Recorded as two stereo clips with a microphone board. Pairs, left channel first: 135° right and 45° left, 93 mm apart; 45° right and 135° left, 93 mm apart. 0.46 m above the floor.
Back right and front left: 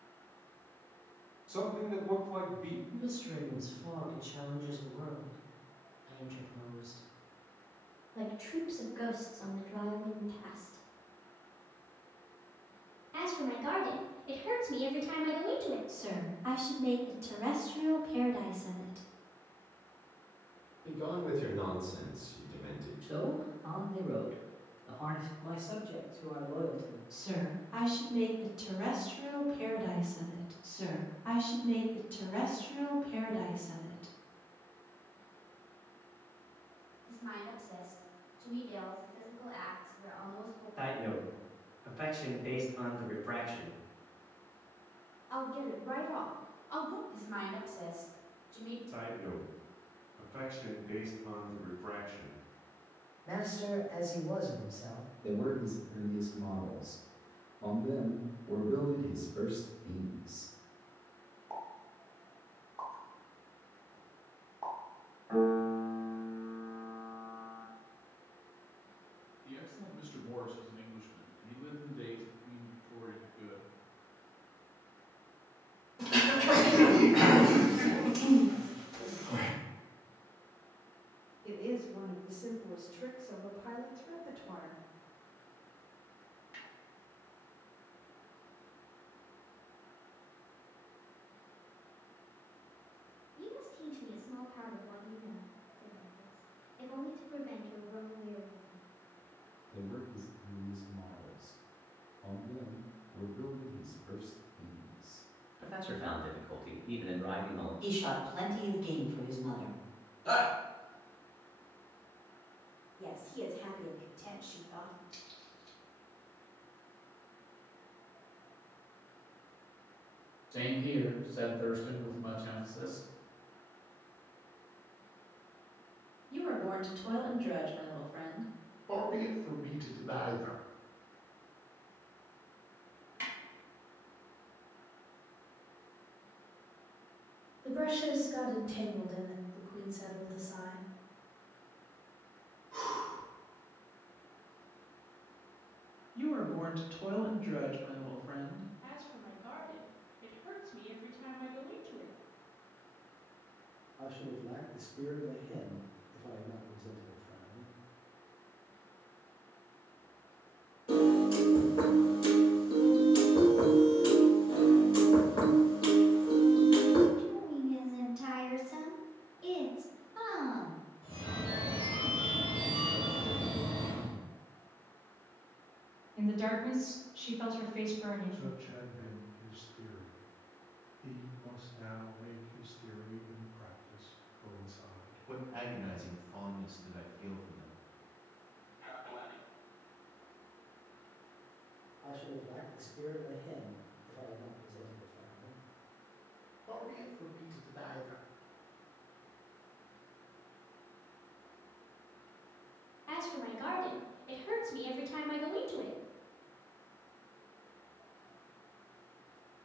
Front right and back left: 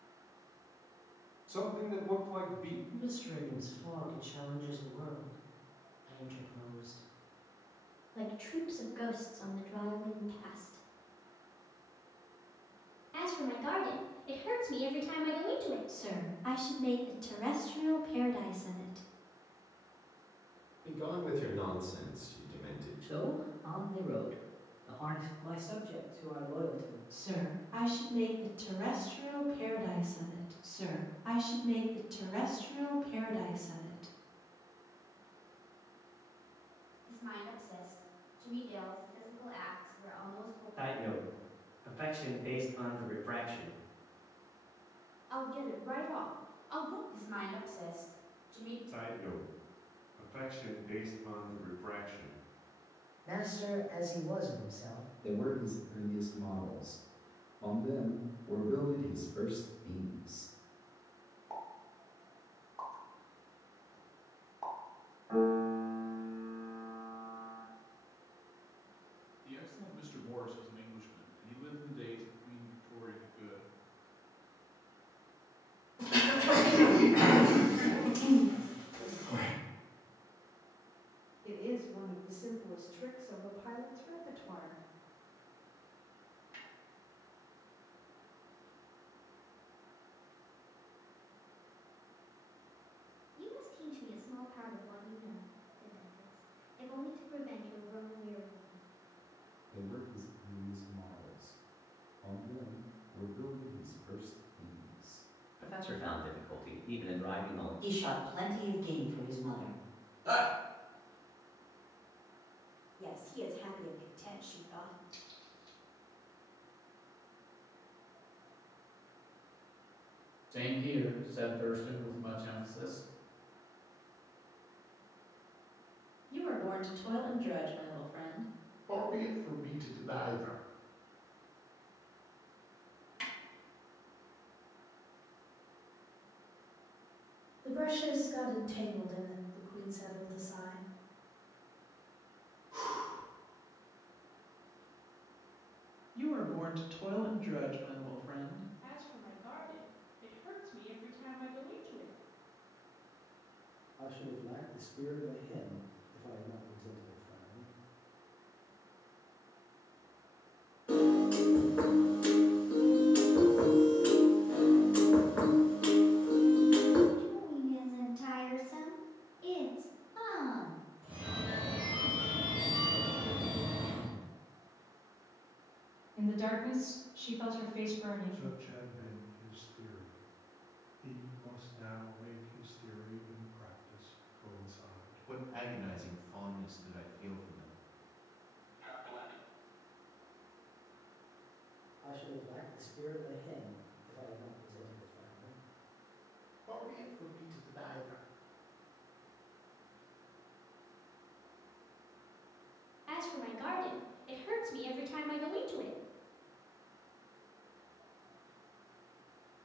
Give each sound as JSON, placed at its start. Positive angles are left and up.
{"t": 1.5, "sound": "a man speaking", "azimuth_deg": 105, "distance_m": 0.8}
{"t": 2.9, "sound": "a woman speaking", "azimuth_deg": 80, "distance_m": 0.9}
{"t": 8.2, "sound": "a woman speaking", "azimuth_deg": -115, "distance_m": 1.1}
{"t": 13.1, "sound": "a woman speaking", "azimuth_deg": 20, "distance_m": 1.0}
{"t": 15.9, "sound": "a woman speaking", "azimuth_deg": 35, "distance_m": 1.0}
{"t": 20.8, "sound": "a man speaking", "azimuth_deg": -170, "distance_m": 1.8}
{"t": 23.0, "sound": "a man speaking", "azimuth_deg": 95, "distance_m": 0.8}
{"t": 25.4, "sound": "a man speaking", "azimuth_deg": -165, "distance_m": 1.5}
{"t": 27.1, "sound": "a woman speaking", "azimuth_deg": 115, "distance_m": 1.1}
{"t": 30.6, "sound": "a woman speaking", "azimuth_deg": -150, "distance_m": 0.7}
{"t": 37.0, "sound": "a woman speaking", "azimuth_deg": 175, "distance_m": 1.9}
{"t": 40.8, "sound": "a man speaking", "azimuth_deg": 130, "distance_m": 1.2}
{"t": 45.3, "sound": "a woman speaking", "azimuth_deg": -140, "distance_m": 0.8}
{"t": 47.1, "sound": "a woman speaking", "azimuth_deg": 175, "distance_m": 1.9}
{"t": 48.9, "sound": "a man speaking", "azimuth_deg": 65, "distance_m": 1.0}
{"t": 53.2, "sound": "a man speaking", "azimuth_deg": 180, "distance_m": 1.7}
{"t": 55.2, "sound": "a man speaking", "azimuth_deg": -110, "distance_m": 1.3}
{"t": 61.5, "sound": "a pop", "azimuth_deg": 45, "distance_m": 0.5}
{"t": 65.3, "sound": "a piano", "azimuth_deg": 110, "distance_m": 1.6}
{"t": 69.5, "sound": "a man speaking", "azimuth_deg": -125, "distance_m": 0.7}
{"t": 76.0, "sound": "throat clearing", "azimuth_deg": 135, "distance_m": 1.5}
{"t": 81.4, "sound": "a woman speaking", "azimuth_deg": 160, "distance_m": 1.5}
{"t": 86.5, "sound": "a snare drum", "azimuth_deg": 95, "distance_m": 0.9}
{"t": 93.4, "sound": "a woman speaking", "azimuth_deg": -160, "distance_m": 0.7}
{"t": 99.7, "sound": "a man speaking", "azimuth_deg": 155, "distance_m": 1.7}
{"t": 105.6, "sound": "a man speaking", "azimuth_deg": 0, "distance_m": 0.8}
{"t": 107.8, "sound": "a man speaking", "azimuth_deg": 105, "distance_m": 1.6}
{"t": 110.2, "sound": "a shout", "azimuth_deg": 155, "distance_m": 1.3}
{"t": 113.0, "sound": "a woman speaking", "azimuth_deg": -120, "distance_m": 0.8}
{"t": 115.1, "sound": "a crack", "azimuth_deg": 145, "distance_m": 1.0}
{"t": 120.5, "sound": "a man speaking", "azimuth_deg": -175, "distance_m": 1.4}
{"t": 126.3, "sound": "a woman speaking", "azimuth_deg": 115, "distance_m": 1.3}
{"t": 128.9, "sound": "a man speaking", "azimuth_deg": 170, "distance_m": 1.5}
{"t": 133.2, "sound": "a snare drum", "azimuth_deg": 60, "distance_m": 1.4}
{"t": 137.6, "sound": "a woman speaking", "azimuth_deg": 115, "distance_m": 1.5}
{"t": 142.7, "sound": "breathing", "azimuth_deg": 155, "distance_m": 1.4}
{"t": 146.2, "sound": "a woman speaking", "azimuth_deg": -160, "distance_m": 0.7}
{"t": 148.8, "sound": "a woman speaking", "azimuth_deg": -100, "distance_m": 1.3}
{"t": 154.0, "sound": "a man speaking", "azimuth_deg": -25, "distance_m": 0.7}
{"t": 160.9, "sound": "a piano", "azimuth_deg": -115, "distance_m": 0.8}
{"t": 167.2, "sound": "a woman speaking", "azimuth_deg": -25, "distance_m": 0.9}
{"t": 171.0, "sound": "a phone ringing", "azimuth_deg": -155, "distance_m": 1.0}
{"t": 176.2, "sound": "a woman speaking", "azimuth_deg": 135, "distance_m": 1.5}
{"t": 178.3, "sound": "a man speaking", "azimuth_deg": 145, "distance_m": 1.0}
{"t": 185.3, "sound": "a man speaking", "azimuth_deg": 75, "distance_m": 1.2}
{"t": 188.8, "sound": "a man speaking", "azimuth_deg": 180, "distance_m": 1.8}
{"t": 192.0, "sound": "a man speaking", "azimuth_deg": 100, "distance_m": 1.2}
{"t": 196.7, "sound": "a man speaking", "azimuth_deg": -155, "distance_m": 1.1}
{"t": 203.1, "sound": "a woman speaking", "azimuth_deg": -150, "distance_m": 0.8}